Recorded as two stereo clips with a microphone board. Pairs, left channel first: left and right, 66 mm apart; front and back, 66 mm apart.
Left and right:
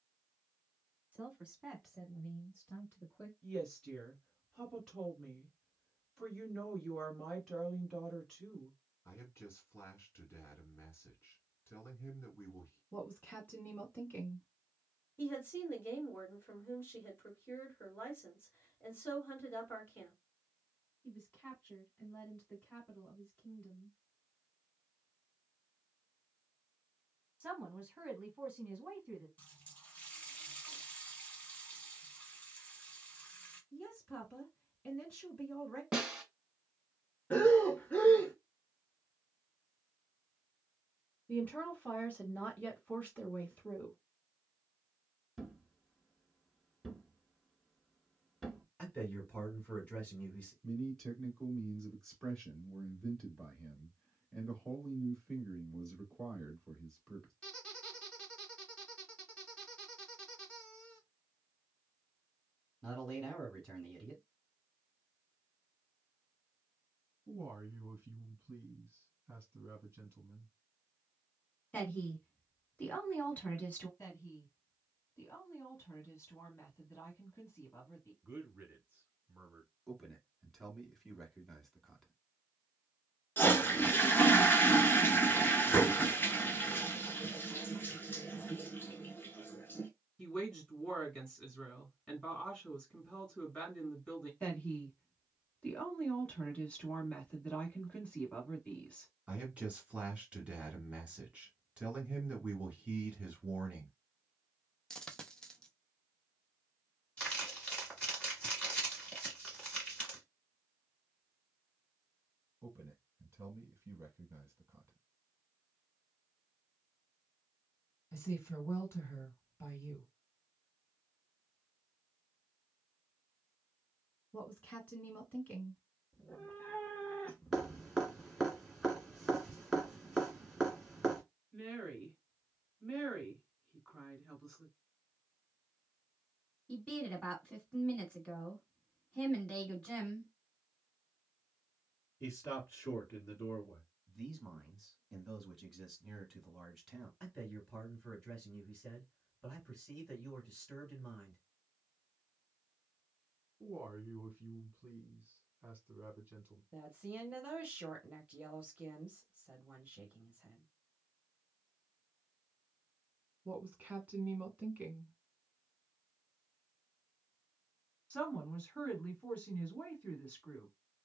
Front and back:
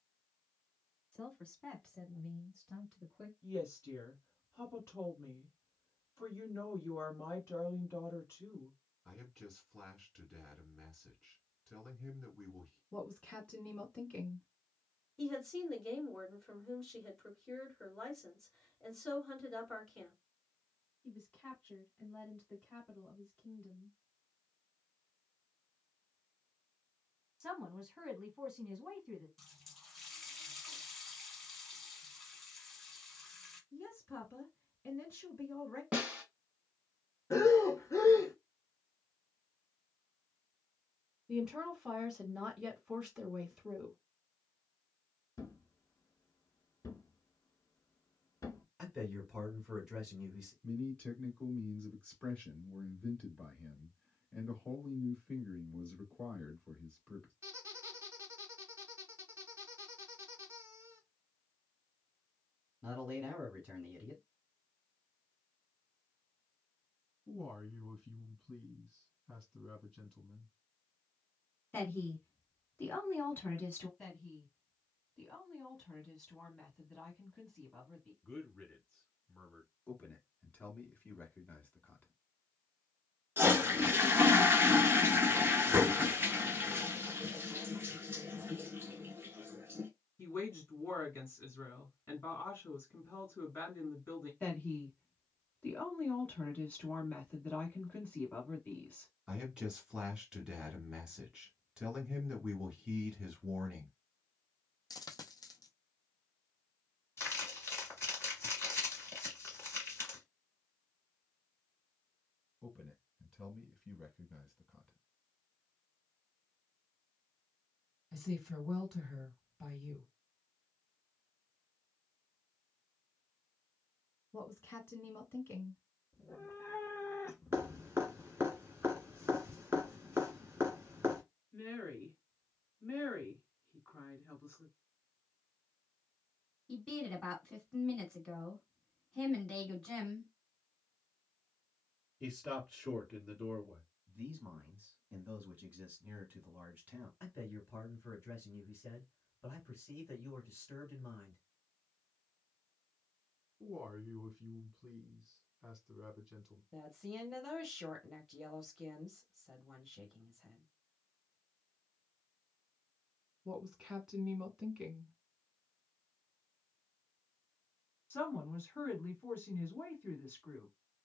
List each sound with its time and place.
1.1 s a woman speaking: 55° right, 1.1 m; by 3.3 s 90° left, 1.3 m
3.4 s a woman speaking: 5° left, 1.5 m
9.1 s a man speaking: 80° left, 2 m
12.9 s a woman speaking: 60° left, 1.4 m
15.2 s a woman speaking: 85° left, 1.7 m
21.0 s a woman speaking: 40° left, 1.7 m
27.4 s a woman speaking: 115° right, 1.0 m
29.4 s a running tap: 85° left, 0.7 m
33.7 s a woman speaking: 30° left, 1.9 m
35.9 s a snare drum: 155° right, 0.8 m
37.3 s breathing: 25° left, 0.8 m
41.3 s a woman speaking: 115° left, 1.2 m
45.4 s a thud: straight ahead, 0.8 m
48.8 s a man speaking: 115° left, 1.6 m
50.6 s a man speaking: 25° left, 1.6 m
57.4 s a squeak: 155° left, 1.1 m
62.8 s a man speaking: 160° left, 1.7 m
67.3 s a man speaking: 60° right, 1.6 m
71.7 s a woman speaking: 40° left, 1.3 m
74.0 s a woman speaking: 85° left, 2.0 m
78.2 s a man speaking: 65° right, 1.1 m
79.9 s a man speaking: 10° left, 1.1 m
83.4 s a toilet flushing: 135° left, 0.5 m
90.2 s a woman speaking: 25° left, 2.0 m
94.4 s a woman speaking: 40° left, 1.3 m
99.3 s a man speaking: 115° right, 1.5 m
104.9 s a dropped coin: 10° left, 0.5 m
107.2 s crumpling: 25° left, 1.7 m
112.6 s a man speaking: 70° right, 1.4 m
118.1 s a woman speaking: 90° left, 1.9 m
124.3 s a woman speaking: 35° left, 1.6 m
126.1 s a cat meowing: 25° left, 0.9 m
127.5 s dripping: 175° left, 1.3 m
131.5 s a woman speaking: 10° left, 1.7 m
136.7 s a woman speaking: 55° left, 1.4 m
142.2 s a man speaking: 80° left, 1.3 m
144.1 s a man speaking: straight behind, 1.1 m
147.2 s a man speaking: 25° left, 1.7 m
153.6 s a man speaking: 100° right, 1.1 m
156.7 s a woman speaking: 90° right, 1.1 m
163.4 s a woman speaking: 110° right, 1.2 m
168.1 s a woman speaking: 35° left, 1.4 m